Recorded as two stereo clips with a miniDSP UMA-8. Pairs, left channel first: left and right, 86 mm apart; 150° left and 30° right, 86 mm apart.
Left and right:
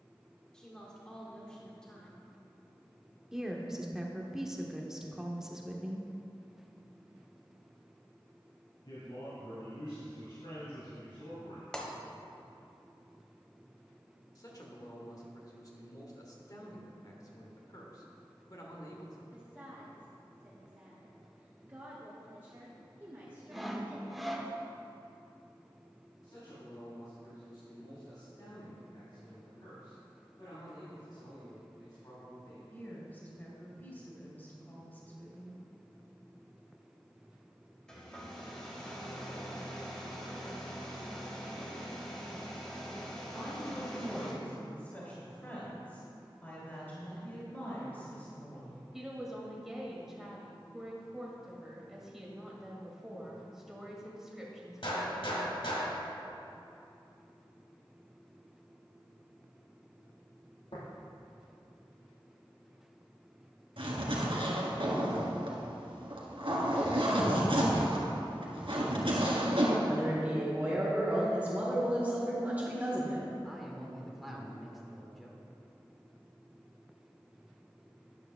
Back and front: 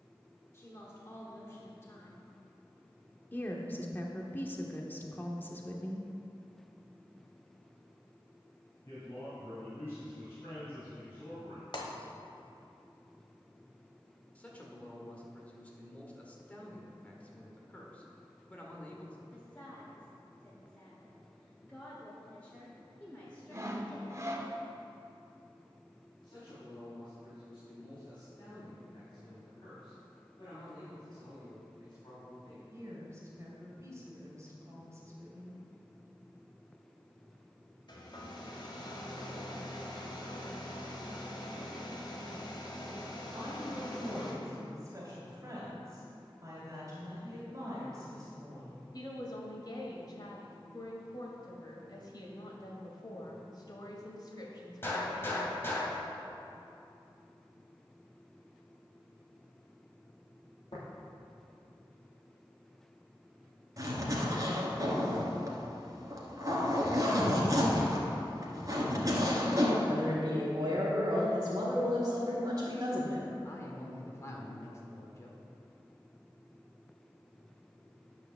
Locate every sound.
0.5 s a woman speaking: 160° left, 1.4 m
3.3 s a woman speaking: 170° right, 0.9 m
8.8 s a man speaking: 90° left, 2.5 m
11.7 s breaking glass: 170° left, 1.2 m
14.3 s a man speaking: 80° left, 1.5 m
19.3 s a woman speaking: 145° right, 1.6 m
23.5 s sawing: straight ahead, 0.8 m
26.2 s a man speaking: 120° left, 3.5 m
32.7 s a woman speaking: 25° left, 2.5 m
37.9 s a hair dryer: 170° left, 2 m
43.3 s a woman speaking: 25° left, 2 m
48.9 s a woman speaking: 175° right, 1.8 m
54.8 s a gunshot: 85° left, 1.8 m
60.7 s tapping: 110° left, 3.5 m
63.8 s a zipper: 80° right, 1.7 m
69.8 s a man speaking: 35° right, 1.7 m
73.5 s a man speaking: straight behind, 1.4 m